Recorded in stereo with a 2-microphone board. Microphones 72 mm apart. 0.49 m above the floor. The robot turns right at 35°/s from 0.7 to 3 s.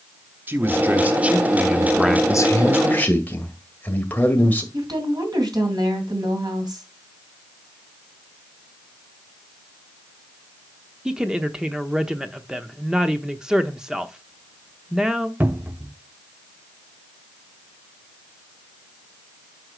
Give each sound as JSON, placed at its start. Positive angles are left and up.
{"t": 0.5, "sound": "a man speaking", "azimuth_deg": -55, "distance_m": 0.8}
{"t": 2.3, "sound": "a man speaking", "side_deg": 50, "distance_m": 1.8}
{"t": 4.7, "sound": "a woman speaking", "side_deg": -70, "distance_m": 3.0}
{"t": 11.1, "sound": "a woman speaking", "side_deg": -10, "distance_m": 0.7}
{"t": 15.4, "sound": "a cupboard door", "side_deg": -25, "distance_m": 0.7}